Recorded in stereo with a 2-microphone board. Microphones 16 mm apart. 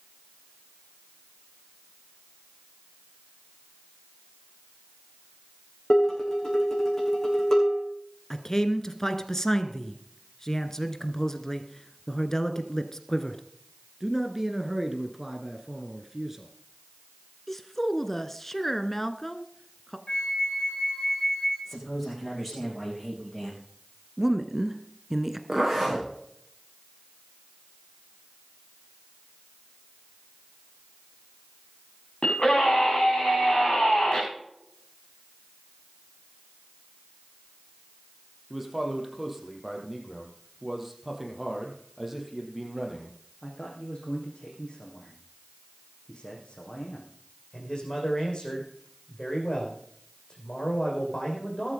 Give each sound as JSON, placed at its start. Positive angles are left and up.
{"t": 5.9, "sound": "dishes clattering", "side_deg": 30, "distance_m": 7.0}
{"t": 8.3, "sound": "a man speaking", "side_deg": 30, "distance_m": 1.4}
{"t": 14.0, "sound": "a man speaking", "side_deg": -15, "distance_m": 1.3}
{"t": 17.5, "sound": "a woman speaking", "side_deg": 15, "distance_m": 1.1}
{"t": 20.1, "sound": "a flute", "side_deg": 40, "distance_m": 3.5}
{"t": 21.6, "sound": "a man speaking", "side_deg": 10, "distance_m": 7.0}
{"t": 24.2, "sound": "a woman speaking", "side_deg": -15, "distance_m": 1.1}
{"t": 25.5, "sound": "a zipper", "side_deg": -15, "distance_m": 8.0}
{"t": 32.2, "sound": "a scream", "side_deg": 55, "distance_m": 7.0}
{"t": 38.5, "sound": "a man speaking", "side_deg": -10, "distance_m": 4.0}
{"t": 43.4, "sound": "a man speaking", "side_deg": 70, "distance_m": 4.0}
{"t": 47.5, "sound": "a man speaking", "side_deg": 60, "distance_m": 6.5}